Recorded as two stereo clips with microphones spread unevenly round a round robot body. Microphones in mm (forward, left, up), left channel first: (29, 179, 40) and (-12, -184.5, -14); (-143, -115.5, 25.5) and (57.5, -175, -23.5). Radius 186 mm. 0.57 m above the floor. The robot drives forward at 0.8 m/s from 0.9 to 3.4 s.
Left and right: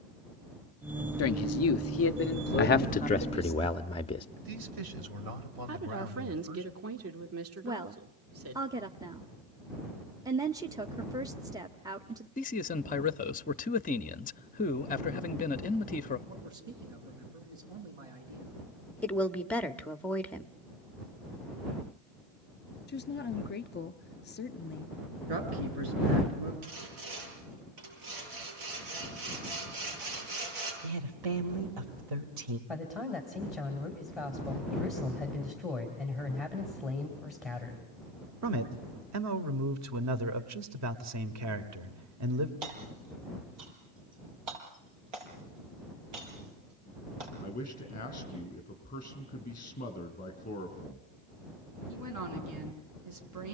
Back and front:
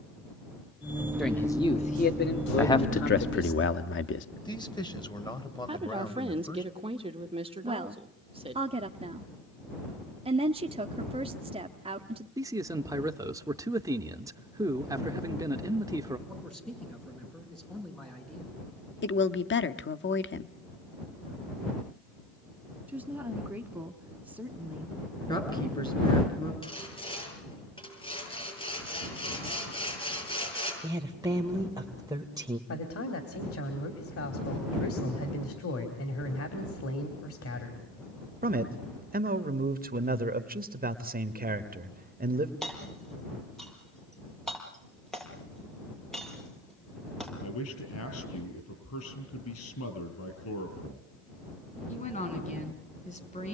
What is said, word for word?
During his youth, he had been I employed in have a to dress hunting pretty well in my business. These fishes were not upon How the did our ground in the friends get first place. acquainted with Mister Well, Dalzell? said I'll get up now. And then she took her first step out into Theseus and Pirithous were two Athenians who, after having been at enmity for What we're speaking of, remember, is only my idea. It will be better to avoid him. She was not ungrateful, certainly. Shopkeepers They had a family of thirteen. By the time that Saint John wrote his gospel, Jerusalem had been destroyed and her inhabitants slain or scattered. From it, Emma removed to another of just about the same character, and lived... I wish to ask you if a person could be smothered by chloroform. He went on again, his brain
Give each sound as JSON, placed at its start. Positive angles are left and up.
{"t": 1.2, "sound": "a man speaking", "azimuth_deg": 50, "distance_m": 1.1}
{"t": 2.6, "sound": "a man speaking", "azimuth_deg": 55, "distance_m": 0.6}
{"t": 4.4, "sound": "a man speaking", "azimuth_deg": -120, "distance_m": 3.0}
{"t": 5.7, "sound": "a woman speaking", "azimuth_deg": -65, "distance_m": 1.8}
{"t": 7.6, "sound": "a woman speaking", "azimuth_deg": -30, "distance_m": 1.0}
{"t": 12.4, "sound": "a man speaking", "azimuth_deg": 20, "distance_m": 0.6}
{"t": 16.3, "sound": "a man speaking", "azimuth_deg": -110, "distance_m": 8.0}
{"t": 19.0, "sound": "a woman speaking", "azimuth_deg": 180, "distance_m": 1.2}
{"t": 22.9, "sound": "a woman speaking", "azimuth_deg": 30, "distance_m": 1.3}
{"t": 25.3, "sound": "a woman speaking", "azimuth_deg": -125, "distance_m": 7.0}
{"t": 26.6, "sound": "sawing", "azimuth_deg": -130, "distance_m": 9.5}
{"t": 30.8, "sound": "a woman speaking", "azimuth_deg": -85, "distance_m": 2.5}
{"t": 32.7, "sound": "a man speaking", "azimuth_deg": 175, "distance_m": 3.0}
{"t": 38.4, "sound": "a man speaking", "azimuth_deg": -55, "distance_m": 1.8}
{"t": 42.6, "sound": "hammering", "azimuth_deg": -110, "distance_m": 8.0}
{"t": 47.4, "sound": "a man speaking", "azimuth_deg": 155, "distance_m": 5.5}
{"t": 51.9, "sound": "a woman speaking", "azimuth_deg": -140, "distance_m": 6.5}